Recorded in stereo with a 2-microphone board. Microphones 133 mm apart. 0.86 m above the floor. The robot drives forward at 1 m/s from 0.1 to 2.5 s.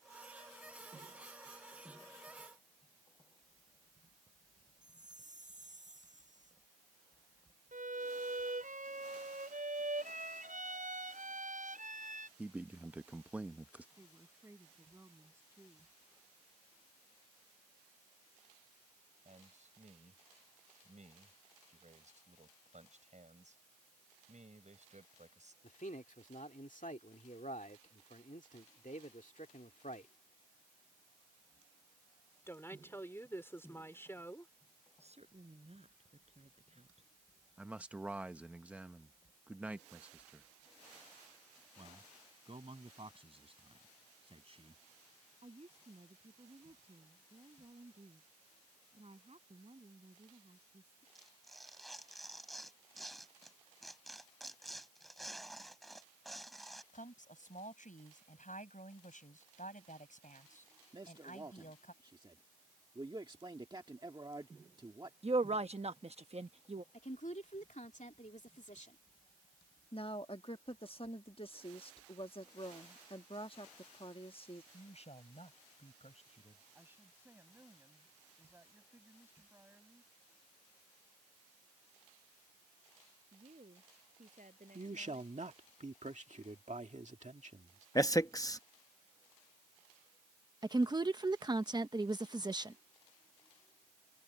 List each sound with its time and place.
4.8 s a chime: 70° right (ahead or behind)
7.7 s a violin: 75° right (ahead or behind)
12.4 s a man speaking: 10° right (ahead or behind)
14.0 s a woman speaking: 20° right (ahead or behind)
19.2 s a man speaking: 65° right (ahead or behind)
25.6 s a man speaking: 80° left
32.5 s a woman speaking: 20° left (ahead or behind)
35.0 s a woman speaking: 55° right (ahead or behind)
37.6 s a man speaking: 10° right (ahead or behind)
41.8 s a man speaking: 45° right (ahead or behind)
45.4 s a woman speaking: 55° right (ahead or behind)
51.1 s tearing paper: centre (ahead or behind)
56.9 s a woman speaking: 80° left
60.9 s a man speaking: 35° right (ahead or behind)
65.2 s a woman speaking: 50° right (ahead or behind)
66.9 s a woman speaking: 70° left (ahead or behind)
69.9 s a woman speaking: 45° left (ahead or behind)
74.7 s a man speaking: 55° left (ahead or behind)
76.8 s a woman speaking: 20° right (ahead or behind)
83.3 s a woman speaking: 75° right (ahead or behind)
84.8 s a man speaking: 65° right (ahead or behind)
88.0 s a man speaking: 25° left (ahead or behind)
90.6 s a woman speaking: 30° right (ahead or behind)